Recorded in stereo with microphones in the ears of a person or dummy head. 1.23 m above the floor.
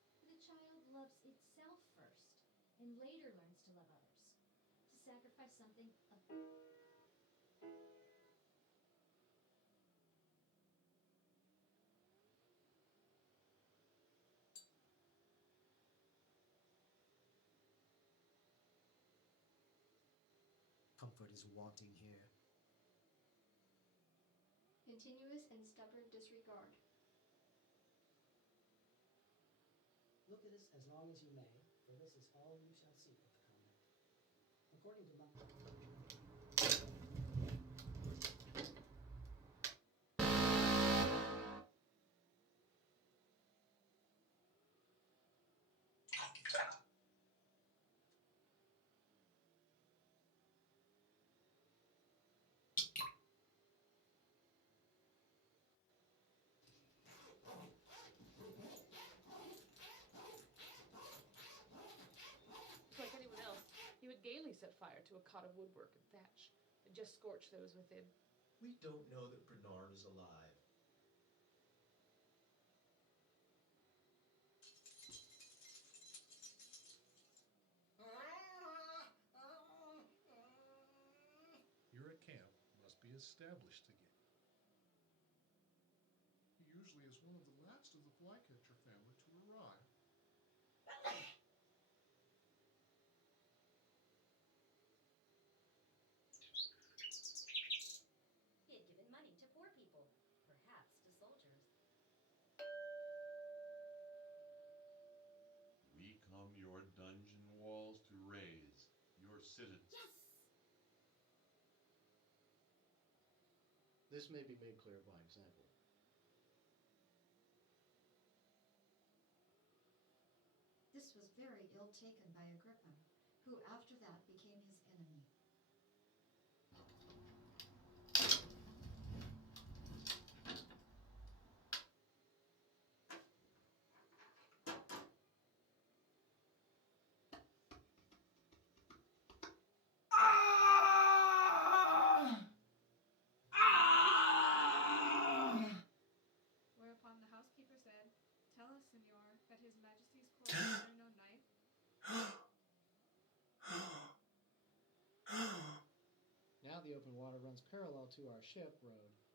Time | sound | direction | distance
0.2 | a woman speaking | 60° left (ahead or behind) | 1.7 m
6.3 | a piano | 45° left (ahead or behind) | 0.8 m
7.6 | a piano | 70° left (ahead or behind) | 1.5 m
14.6 | tapping | 60° left (ahead or behind) | 0.8 m
21.0 | a man speaking | 75° left (ahead or behind) | 0.6 m
24.9 | a woman speaking | 65° left (ahead or behind) | 1.5 m
30.3 | a man speaking | 50° left (ahead or behind) | 2 m
35.4 | a crack | 10° right (ahead or behind) | 0.6 m
40.2 | an alarm | 5° left (ahead or behind) | 1.4 m
46.1 | dripping | 65° left (ahead or behind) | 2.5 m
52.8 | dripping | 45° left (ahead or behind) | 0.9 m
56.6 | a zipper | 60° left (ahead or behind) | 1.5 m
62.9 | a woman speaking | centre (ahead or behind) | 0.6 m
68.6 | a man speaking | 85° left | 2 m
74.6 | keys jangling | 65° left (ahead or behind) | 1.2 m
78.0 | crying | 30° left (ahead or behind) | 1.5 m
81.9 | a man speaking | 55° right (ahead or behind) | 0.6 m
86.6 | a man speaking | 65° left (ahead or behind) | 0.8 m
90.9 | a sneeze | 85° left | 2.5 m
96.3 | a bird | 75° left (ahead or behind) | 1.6 m
98.7 | a woman speaking | 55° left (ahead or behind) | 2.5 m
102.6 | a clink | 20° left (ahead or behind) | 1.4 m
105.8 | a man speaking | 5° left (ahead or behind) | 1.2 m
109.9 | a woman speaking | 45° left (ahead or behind) | 0.7 m
114.1 | a man speaking | 30° right (ahead or behind) | 0.9 m
120.9 | a woman speaking | 60° left (ahead or behind) | 2.5 m
126.7 | a crack | 20° left (ahead or behind) | 1.6 m
133.1 | a door slam | 75° left (ahead or behind) | 1.4 m
137.3 | dishes clattering | 35° left (ahead or behind) | 1.3 m
140.1 | a scream | 65° left (ahead or behind) | 1.0 m
146.8 | a woman speaking | 80° left | 1.4 m
150.4 | a gasp | 65° left (ahead or behind) | 1.2 m
156.6 | a man speaking | 30° left (ahead or behind) | 0.7 m